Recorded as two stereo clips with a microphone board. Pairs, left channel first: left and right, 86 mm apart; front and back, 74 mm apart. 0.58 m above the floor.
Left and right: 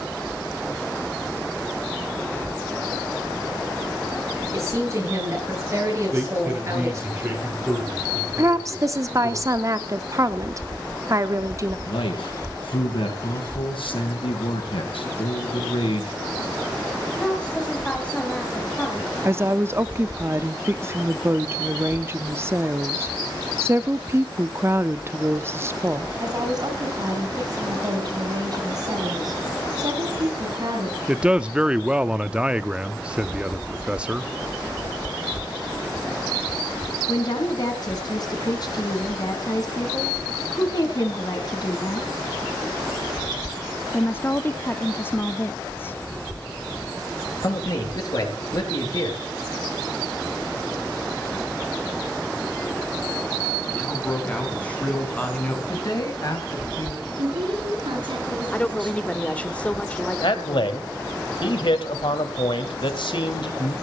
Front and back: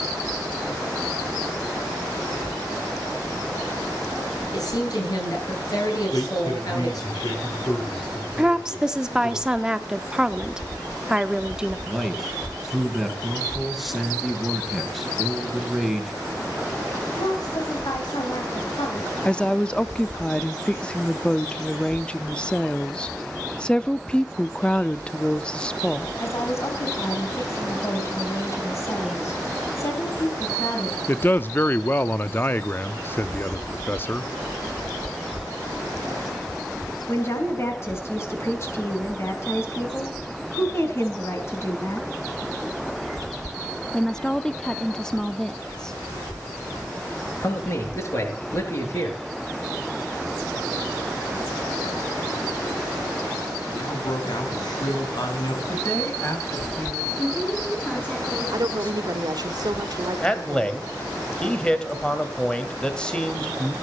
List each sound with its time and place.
4.5 s a woman speaking: 35° right, 10 m
6.1 s a man speaking: 25° right, 9 m
8.4 s a woman speaking: 105° right, 1.2 m
11.9 s a man speaking: 90° left, 4 m
17.2 s a woman speaking: 15° left, 3 m
19.2 s a woman speaking: 65° right, 0.7 m
26.2 s a woman speaking: 50° right, 4.5 m
31.1 s a man speaking: 25° right, 0.6 m
37.1 s a woman speaking: 55° left, 5 m
43.9 s a woman speaking: 70° left, 0.6 m
47.4 s a man speaking: 50° left, 7.5 m
53.7 s a man speaking: 15° left, 6.5 m
55.7 s a woman speaking: 45° left, 4.5 m
57.1 s a woman speaking: 65° right, 7 m
58.5 s a woman speaking: 165° left, 1.6 m
60.2 s a man speaking: 75° left, 2.5 m